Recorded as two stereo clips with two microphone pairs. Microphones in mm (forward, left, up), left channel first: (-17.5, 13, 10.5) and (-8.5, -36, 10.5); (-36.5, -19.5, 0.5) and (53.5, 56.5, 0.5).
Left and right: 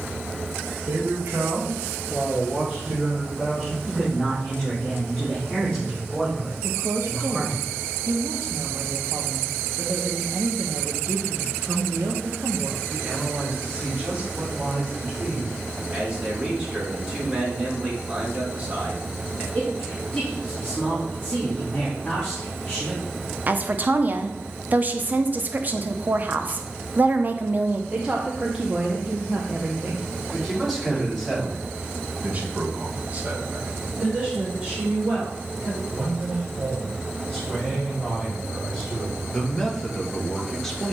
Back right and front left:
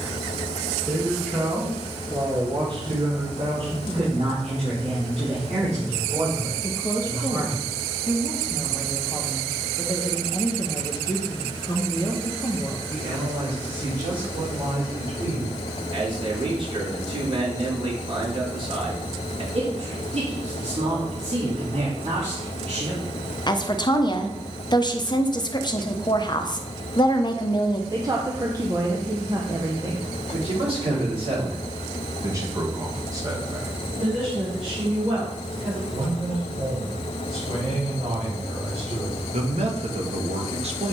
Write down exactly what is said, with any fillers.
David Chow, uh, wants two hundred thousand. Could not enter again into the heritage of boyhood. The closed door. There was no way of calling, but there isn't anything I would do from real to from work. We analyzed to see just what lies between. As they reached her, the two men nimbly climbed up the side. It was ridiculously small and seemed to be there without station. As for Tanya, though she sends description to the poorhouse, let her make a million. They taught the perky boy that he was not everything. But she must come to the settlement. Then she broke off and sat back. The addition that she knew well. One minute only, swaying and nodding where I stood. The method of the work explained.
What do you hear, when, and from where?
0.9 s a man speaking: 30° right, 1.8 m; by 3.8 s 10° left, 2.5 m
3.9 s a man speaking: 15° left, 4 m
6.6 s a woman speaking: 80° right, 1.1 m
12.9 s a man speaking: 10° right, 4 m
15.9 s a man speaking: 5° right, 3.5 m
19.5 s a man speaking: 15° left, 2.5 m
23.5 s a woman speaking: 110° right, 0.8 m
27.9 s a woman speaking: 10° right, 0.9 m
30.3 s a man speaking: 5° left, 4.5 m
32.2 s a man speaking: 20° right, 2.0 m
33.9 s a woman speaking: straight ahead, 3.5 m
35.9 s a man speaking: 20° left, 3.5 m
39.3 s a man speaking: 15° left, 1.7 m